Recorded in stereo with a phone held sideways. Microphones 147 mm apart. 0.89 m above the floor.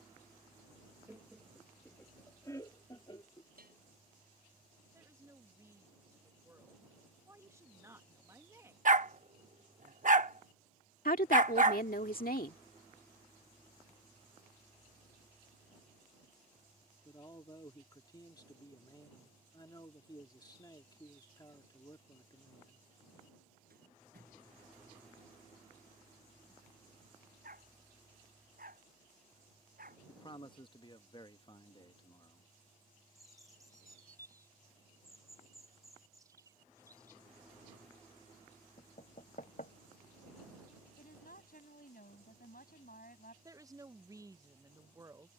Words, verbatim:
How did that old man know his name? But although he pretends to be a man, I know that he is a snake who has power to look like a man. It promises to be a very fine day tomorrow. There is no reason in the world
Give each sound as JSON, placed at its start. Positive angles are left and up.
{"t": 1.1, "sound": "laughter", "side_deg": -15}
{"t": 3.6, "sound": "a bell", "side_deg": -80}
{"t": 4.9, "sound": "a woman speaking", "side_deg": -20}
{"t": 8.8, "sound": "a dog barking", "side_deg": -60}
{"t": 11.1, "sound": "a woman speaking", "side_deg": 75}
{"t": 17.1, "sound": "a man speaking", "side_deg": 25}
{"t": 23.7, "sound": "a rattle", "side_deg": -85}
{"t": 27.4, "sound": "a dog barking", "side_deg": -75}
{"t": 30.1, "sound": "a man speaking", "side_deg": 30}
{"t": 33.1, "sound": "a bird", "side_deg": -25}
{"t": 38.8, "sound": "knocking", "side_deg": 70}
{"t": 41.0, "sound": "a woman speaking", "side_deg": 80}
{"t": 43.5, "sound": "a woman speaking", "side_deg": -25}